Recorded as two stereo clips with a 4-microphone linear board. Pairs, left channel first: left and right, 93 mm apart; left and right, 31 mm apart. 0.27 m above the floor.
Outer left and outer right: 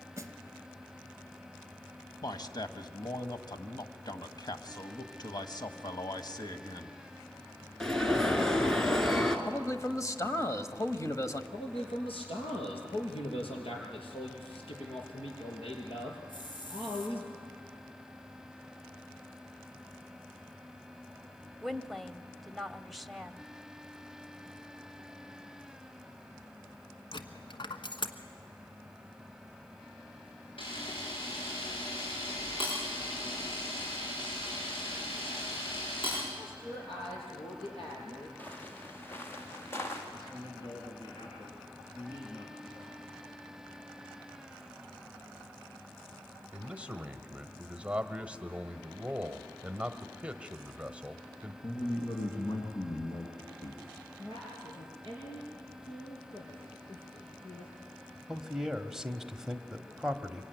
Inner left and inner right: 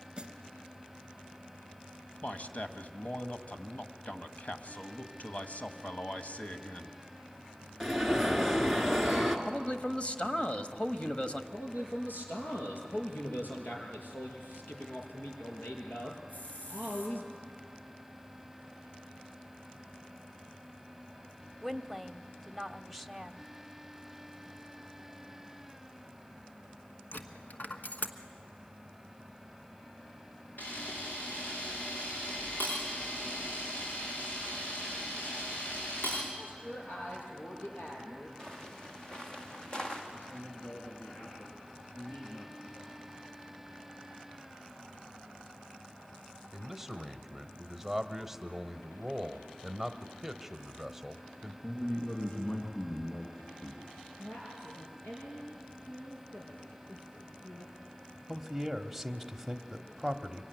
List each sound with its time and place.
0.2 s a snare drum: 30° right (ahead or behind), 1.7 m
2.2 s a man speaking: 50° left (ahead or behind), 1.5 m
7.8 s an alarm: 5° left (ahead or behind), 2.5 m
9.5 s a man speaking: 35° left (ahead or behind), 1.3 m
11.5 s a man speaking: 80° left, 5 m
16.3 s a hiss: 55° left (ahead or behind), 4 m
21.6 s a woman speaking: centre (ahead or behind), 0.9 m
27.1 s a dropped coin: 60° left (ahead or behind), 1.4 m
30.6 s a camera shutter: 65° left (ahead or behind), 9.5 m
36.3 s a woman speaking: 75° left (ahead or behind), 8.5 m
38.4 s footsteps: 20° left (ahead or behind), 4.5 m; by 40.0 s 25° left (ahead or behind), 5.5 m
40.1 s a man speaking: 60° left (ahead or behind), 4.5 m
46.5 s a man speaking: 10° right (ahead or behind), 1.2 m
51.6 s a man speaking: 65° left (ahead or behind), 3.5 m
54.2 s a woman speaking: 60° left (ahead or behind), 4.5 m
58.3 s a man speaking: 5° right (ahead or behind), 1.1 m